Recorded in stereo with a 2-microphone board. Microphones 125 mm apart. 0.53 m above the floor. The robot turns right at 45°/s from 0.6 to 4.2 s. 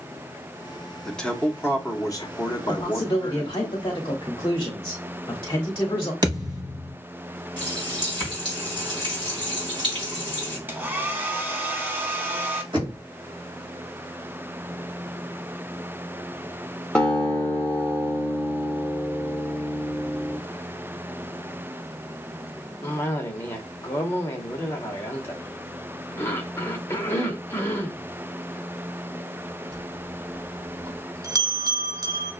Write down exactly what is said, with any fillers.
The temple proper was supported by the possibility one... of hypothetical conclusions of tentative results. Madre mía, cómo me duele la garganta.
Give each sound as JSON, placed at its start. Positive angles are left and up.
{"t": 1.1, "sound": "a man speaking", "azimuth_deg": 5, "distance_m": 0.8}
{"t": 2.7, "sound": "a man speaking", "azimuth_deg": 60, "distance_m": 1.2}
{"t": 6.2, "sound": "a thud", "side_deg": -35, "distance_m": 1.1}
{"t": 7.6, "sound": "a running tap", "side_deg": -40, "distance_m": 3.0}
{"t": 10.7, "sound": "a hair dryer", "side_deg": -15, "distance_m": 0.8}
{"t": 12.7, "sound": "knocking", "side_deg": -40, "distance_m": 3.5}
{"t": 16.9, "sound": "a guitar", "side_deg": 5, "distance_m": 0.9}
{"t": 22.8, "sound": "a cough", "side_deg": 20, "distance_m": 0.9}
{"t": 29.7, "sound": "a bell", "side_deg": -30, "distance_m": 0.7}